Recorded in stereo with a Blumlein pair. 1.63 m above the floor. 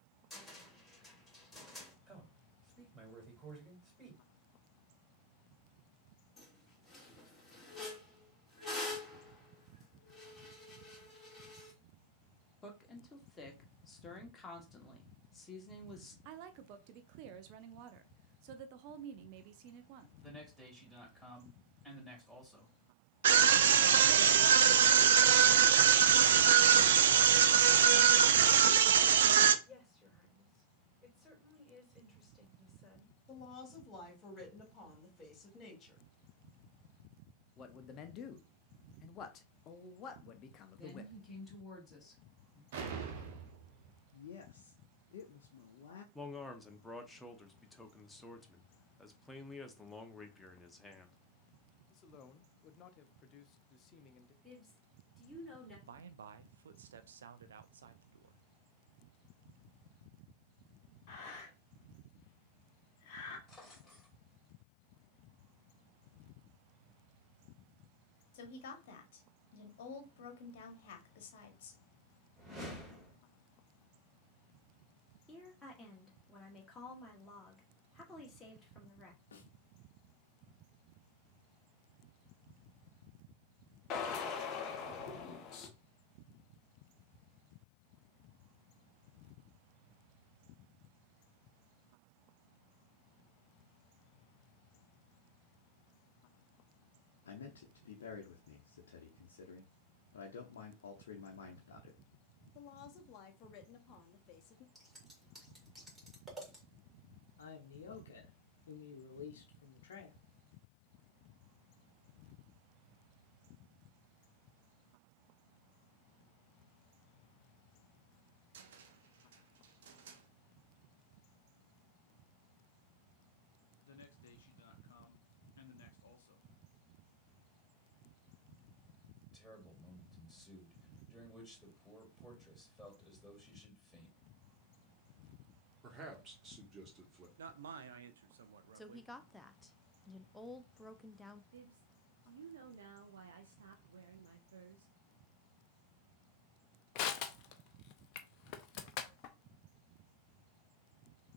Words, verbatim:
Come, speak, my worthy Corsican, speak. Cook until thick, stirring constantly, seasoning with... I like a book to be clear as running water, so that the whole meaning may be seen at once. The next day she did not come, and the next also. Yes, Your Highness. It certainly is interesting, he said. The laws of life are written upon the face of nature. What would the men do? And what, oh, what would become of then the women? Then he came towards us. Yes, it was miraculous. Long arms and broad shoulders betoken the swordsman, as plainly as the long rapier in his hand. This alone would not have produced the seeming and... Bibbs, do you know now? By and by, footsteps sounded outside the door. So he got that, and an old broken-down hack besides. Here I end what I may call my log, happily saved from the wreck. I meant it to be buried with me, said Teddy, considering, but I don't mind altering my mind about it. The laws of life are written upon the face of... I am Nyoka, whom you released from the train. The next day she did not come, and the next also. A terrible moment ensued, during which the poor portress felt as though she should faint. Perhaps, suggested Flip. Not mine, I answered somewhat roughly. So he got that, and an old broken down... Bibbs, do you know now why I stopped wearing my furs?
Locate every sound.
0.3 s a cupboard door: 5° left, 1.9 m
2.1 s a man speaking: 15° right, 3 m
6.4 s a squeak: 5° left, 2.5 m
12.6 s a woman speaking: 15° left, 1.4 m
16.2 s a woman speaking: 45° right, 0.6 m
20.2 s a man speaking: 5° left, 2.5 m
23.2 s a scream: 60° right, 0.6 m
29.6 s a woman speaking: 10° left, 2.5 m
33.3 s a woman speaking: 25° left, 2.5 m
37.6 s a man speaking: 30° left, 0.8 m
40.8 s a woman speaking: 5° right, 3 m
42.7 s an explosion: 50° right, 1.1 m
44.1 s a woman speaking: 60° left, 0.7 m
46.1 s a man speaking: 5° left, 0.9 m
51.9 s a man speaking: 35° left, 0.8 m
54.4 s a woman speaking: 5° right, 2.5 m
55.9 s a man speaking: 65° right, 0.6 m
61.1 s breathing: 50° left, 1.6 m
63.5 s a drawer: 10° left, 2.5 m
68.3 s a woman speaking: 55° left, 1.3 m
72.4 s a whoosh: 10° right, 2.5 m
75.3 s a woman speaking: 10° left, 1.4 m
79.3 s a snare drum: 65° left, 0.9 m
83.9 s a drill: 35° left, 1.0 m
97.2 s a man speaking: 60° left, 0.8 m
102.5 s a woman speaking: 40° left, 1.0 m
104.8 s scissors: 5° right, 1.8 m
107.4 s a man speaking: 65° left, 0.9 m
118.5 s a cupboard door: 60° right, 0.7 m
123.8 s a man speaking: 65° left, 0.8 m
129.3 s a man speaking: straight ahead, 2.5 m
135.8 s a man speaking: 20° right, 1.8 m
137.4 s a man speaking: 65° right, 0.5 m
138.8 s a woman speaking: 5° left, 0.6 m
141.5 s a woman speaking: 65° right, 0.6 m
146.9 s crushing: 40° left, 0.6 m